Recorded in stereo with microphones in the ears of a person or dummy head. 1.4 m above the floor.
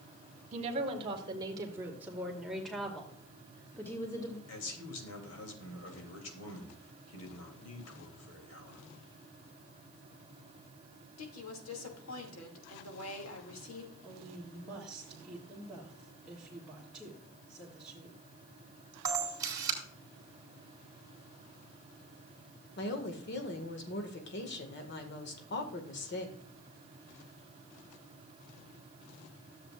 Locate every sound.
0.5 s a woman speaking: 35° right (ahead or behind), 1.7 m; by 4.4 s 25° left (ahead or behind), 2.5 m
4.5 s a man speaking: 85° left, 2.5 m
11.2 s a woman speaking: 85° left, 2.5 m
14.0 s a woman speaking: centre (ahead or behind), 2 m
19.1 s a camera shutter: 15° right (ahead or behind), 2.5 m
22.8 s a woman speaking: 55° left (ahead or behind), 1.7 m